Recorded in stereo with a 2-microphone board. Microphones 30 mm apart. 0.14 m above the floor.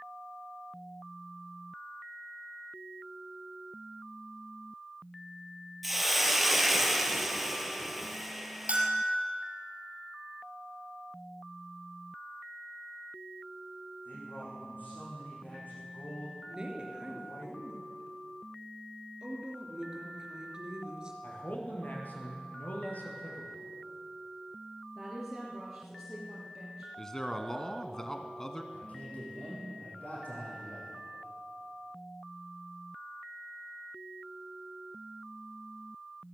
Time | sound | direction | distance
5.8 | a hiss | 5° right (ahead or behind) | 1.2 m
8.7 | a bell | 40° right (ahead or behind) | 2.5 m
14.1 | a man speaking | 80° left | 8.5 m
16.5 | a woman speaking | 25° right (ahead or behind) | 3 m
21.2 | a man speaking | 60° left (ahead or behind) | 4 m
24.9 | a woman speaking | 5° left (ahead or behind) | 2.5 m
27.0 | a man speaking | 15° left (ahead or behind) | 1.0 m
28.7 | a man speaking | 45° left (ahead or behind) | 7.5 m